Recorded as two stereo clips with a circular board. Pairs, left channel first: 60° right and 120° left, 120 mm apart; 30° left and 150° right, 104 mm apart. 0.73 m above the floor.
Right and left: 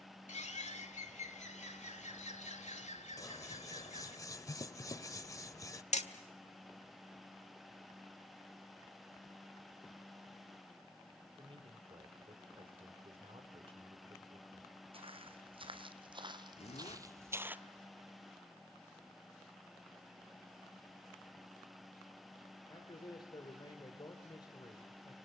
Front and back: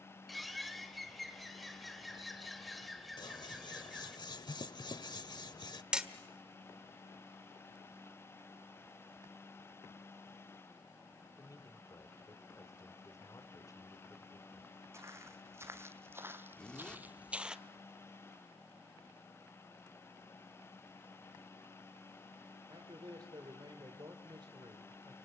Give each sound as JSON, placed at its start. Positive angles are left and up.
{"t": 0.3, "sound": "a bird", "azimuth_deg": -60, "distance_m": 1.7}
{"t": 3.2, "sound": "scissors", "azimuth_deg": -5, "distance_m": 0.7}
{"t": 5.9, "sound": "hammering", "azimuth_deg": -70, "distance_m": 1.4}
{"t": 11.4, "sound": "a man speaking", "azimuth_deg": 85, "distance_m": 1.7}
{"t": 14.9, "sound": "footsteps", "azimuth_deg": 150, "distance_m": 1.8}
{"t": 16.6, "sound": "a zipper", "azimuth_deg": -50, "distance_m": 1.6}
{"t": 22.7, "sound": "a man speaking", "azimuth_deg": -110, "distance_m": 2.0}